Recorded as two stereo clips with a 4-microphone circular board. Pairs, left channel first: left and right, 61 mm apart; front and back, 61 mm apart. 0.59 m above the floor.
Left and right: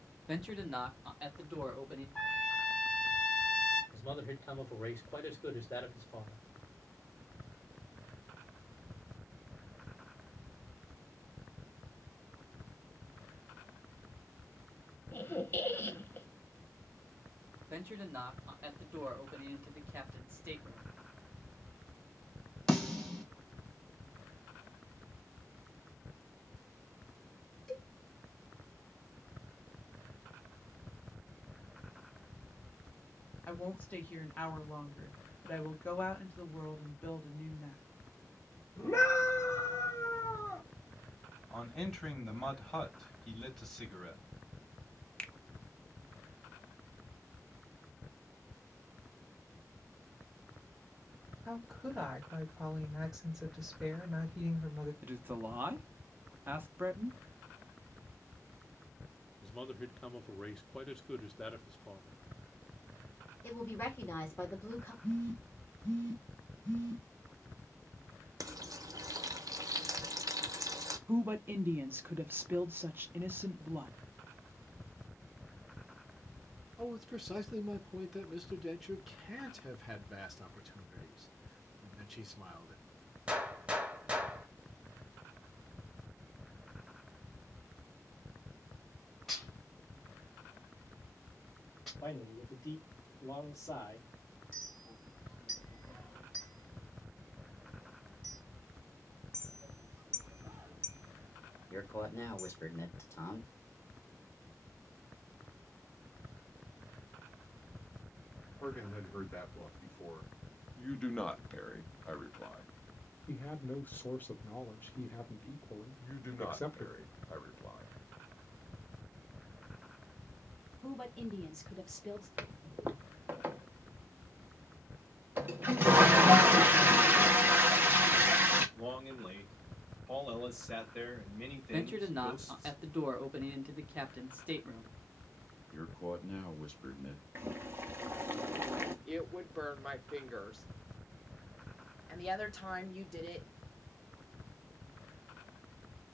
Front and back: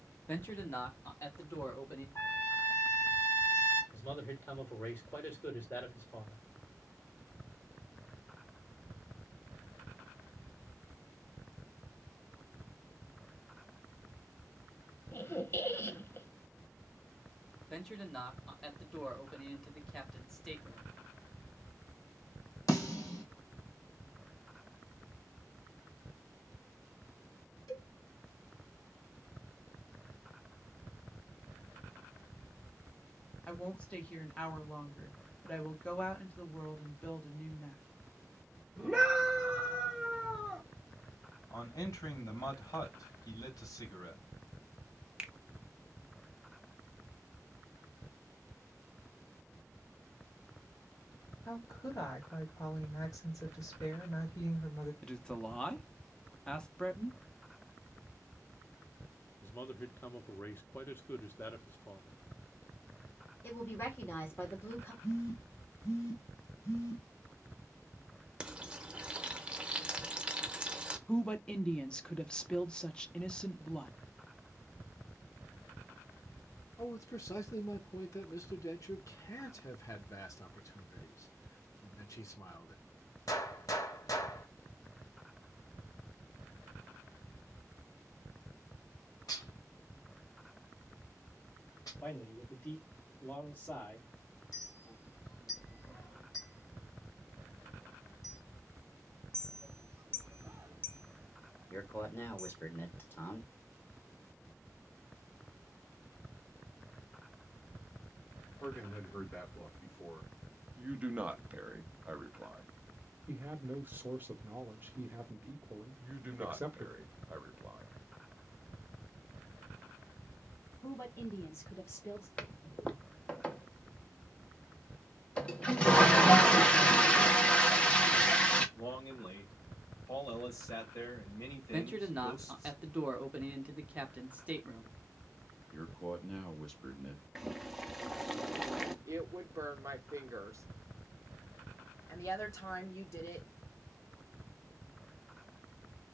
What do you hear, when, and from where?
0.3 s a man speaking: 10° right, 1.0 m; by 2.0 s 20° right, 2 m
2.1 s a trumpet: 20° left, 1.0 m
3.9 s a man speaking: 45° left, 2 m
15.1 s a squeak: 45° left, 0.6 m
17.7 s a man speaking: 75° right, 1.4 m
22.7 s a snare drum: 10° left, 1.7 m
27.7 s a cowbell: 5° left, 3 m
33.5 s a woman speaking: 50° left, 1.2 m
38.8 s a scream: 80° left, 1.6 m
41.5 s a man speaking: 5° left, 3 m
45.2 s a finger snap: 130° left, 0.6 m
51.5 s a woman speaking: 5° right, 2.5 m
55.0 s a man speaking: 65° right, 0.8 m
59.4 s a man speaking: 15° left, 0.7 m
63.4 s a woman speaking: 45° left, 1.8 m
65.0 s a phone buzzing: 25° left, 1.8 m
68.4 s frying: 105° right, 0.7 m
71.1 s a woman speaking: 65° right, 0.7 m
76.8 s a man speaking: 5° right, 1.1 m
83.3 s a gunshot: 20° right, 0.8 m
89.3 s dishes clattering: straight ahead, 2.0 m
92.0 s a man speaking: 60° left, 1.7 m
94.5 s a clink: 15° left, 2.5 m
99.3 s a clink: 130° right, 0.9 m
101.7 s a man speaking: 50° left, 1.4 m
108.6 s a man speaking: 30° left, 1.8 m
110.8 s a man speaking: 145° left, 0.7 m
113.3 s a man speaking: 135° left, 1.0 m
116.0 s a man speaking: 125° left, 1.0 m
120.8 s a woman speaking: 10° left, 1.2 m
122.4 s a toilet flushing: 60° right, 0.7 m
128.8 s a man speaking: 10° right, 2.5 m
131.7 s a man speaking: 135° right, 0.8 m
135.7 s a man speaking: 60° left, 1.1 m
137.3 s boiling: 95° right, 0.6 m
139.1 s a woman speaking: 175° right, 0.9 m
142.1 s a woman speaking: 5° left, 1.6 m